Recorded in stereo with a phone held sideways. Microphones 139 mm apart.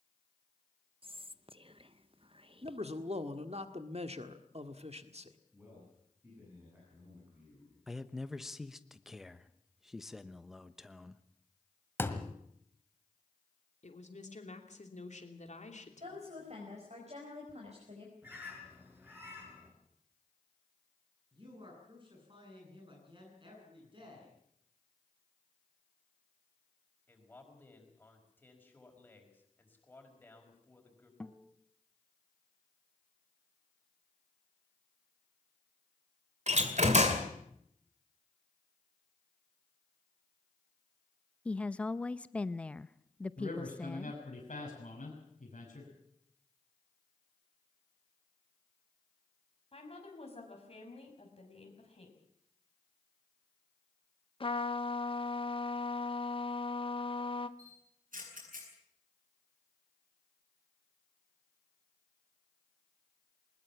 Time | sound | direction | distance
1.0 | whispering | 40° right (ahead or behind) | 0.9 m
2.6 | a man speaking | 50° right (ahead or behind) | 1.7 m
5.5 | a man speaking | 15° right (ahead or behind) | 9.5 m
7.9 | a man speaking | centre (ahead or behind) | 1.1 m
12.0 | a thud | 15° left (ahead or behind) | 1.6 m
13.8 | a woman speaking | 60° left (ahead or behind) | 3 m
16.0 | a woman speaking | 55° right (ahead or behind) | 4.5 m
18.2 | a bird | 15° right (ahead or behind) | 6.5 m
21.3 | a man speaking | 35° right (ahead or behind) | 9.5 m
27.1 | a man speaking | 15° left (ahead or behind) | 5.5 m
31.2 | a guitar | 5° left (ahead or behind) | 1.1 m
36.5 | a door slam | 55° right (ahead or behind) | 2.5 m
41.5 | a woman speaking | 10° left (ahead or behind) | 0.6 m
43.4 | a man speaking | 60° left (ahead or behind) | 6 m
49.7 | a woman speaking | 45° left (ahead or behind) | 6 m
54.4 | a trumpet | 40° left (ahead or behind) | 1.0 m
57.6 | a camera shutter | 85° right | 9 m